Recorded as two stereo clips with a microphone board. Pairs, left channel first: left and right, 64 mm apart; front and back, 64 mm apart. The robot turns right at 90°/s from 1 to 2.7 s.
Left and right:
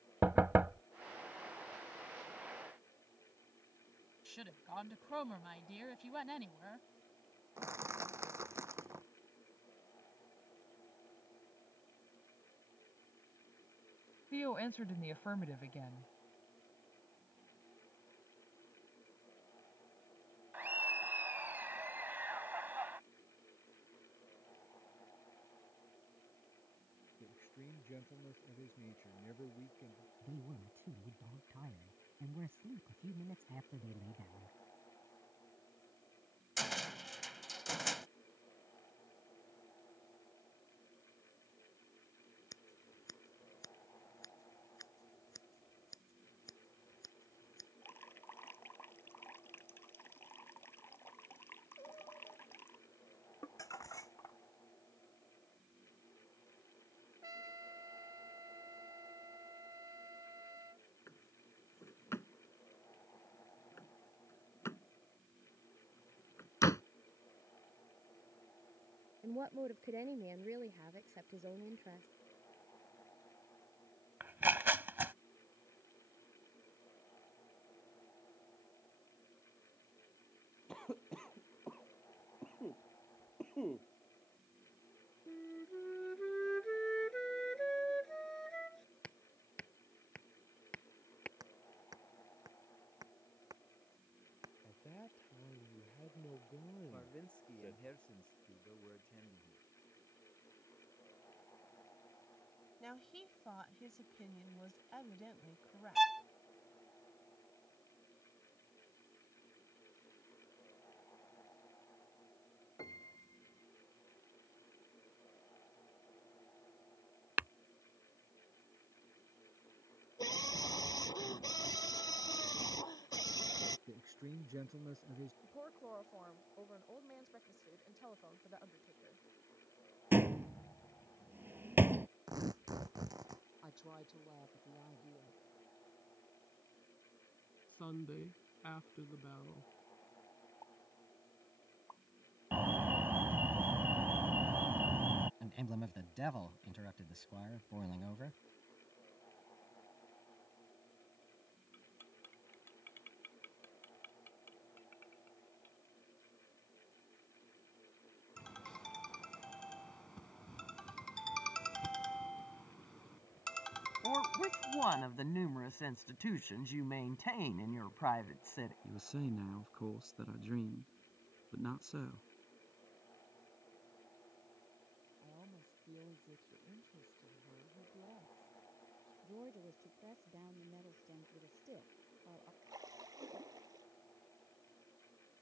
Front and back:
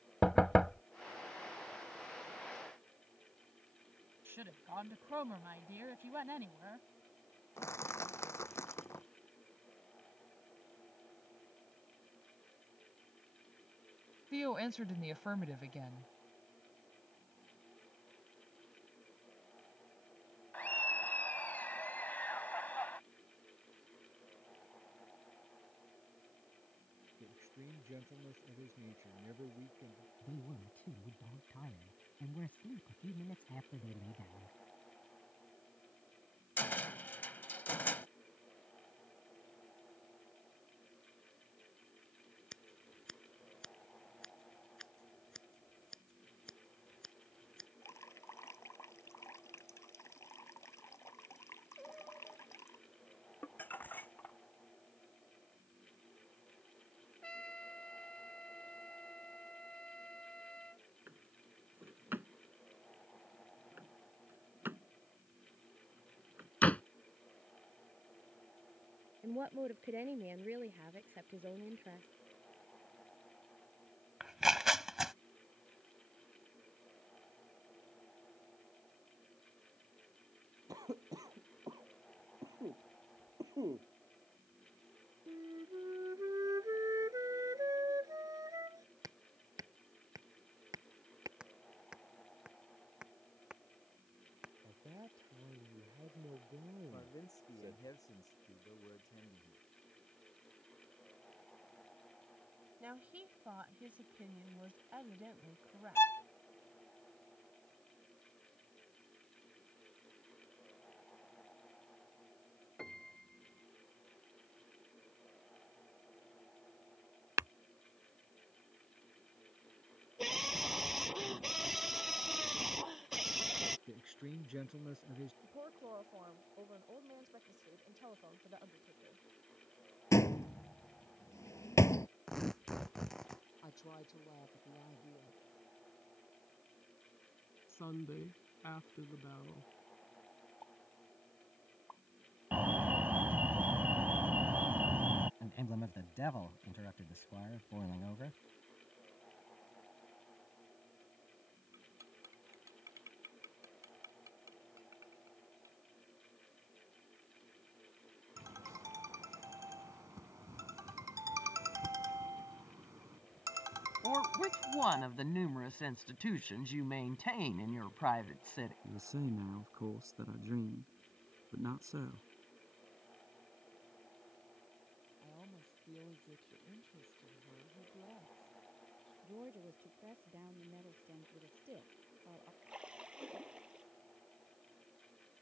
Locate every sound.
0.2 s knocking: 75° right
4.2 s a woman speaking: 175° right
7.6 s crushing: 45° right
14.3 s a woman speaking: 105° left
20.5 s laughter: 50° right
27.2 s a man speaking: 140° left
30.2 s a man speaking: 55° right
36.6 s a cupboard door: 5° left
42.5 s scissors: 80° left
47.8 s dripping: 40° left
51.8 s singing: 85° left
53.4 s crumpling: 60° left
57.2 s a trumpet: 75° right
61.1 s a drawer: 130° left
66.6 s a door slam: 65° left
69.2 s a woman speaking: 125° right
74.2 s tearing paper: 105° right
80.7 s a cough: 170° left
85.3 s a flute: 170° left
89.0 s hammering: 160° left
91.4 s hammering: 105° right
94.6 s a man speaking: 155° left
96.9 s a man speaking: 20° left
102.8 s a woman speaking: 165° left
106.0 s a violin: 5° right
112.8 s a piano: 80° left
117.4 s tapping: 145° right
120.2 s a scream: 95° left
123.9 s a man speaking: 100° right
125.4 s a woman speaking: straight behind
130.1 s a door slam: 35° right
132.3 s tearing paper: 85° right
133.6 s a woman speaking: 10° right
137.7 s a woman speaking: 30° left
140.6 s a pop: 55° left
142.5 s an alarm: 130° right
145.4 s a man speaking: 10° left
151.7 s cutlery clinking: 145° left
158.4 s a ringtone: 165° left
164.0 s a woman speaking: 60° left
168.8 s a man speaking: 170° right
175.2 s a woman speaking: 85° right
179.2 s a woman speaking: 125° right
182.6 s a splash: 105° right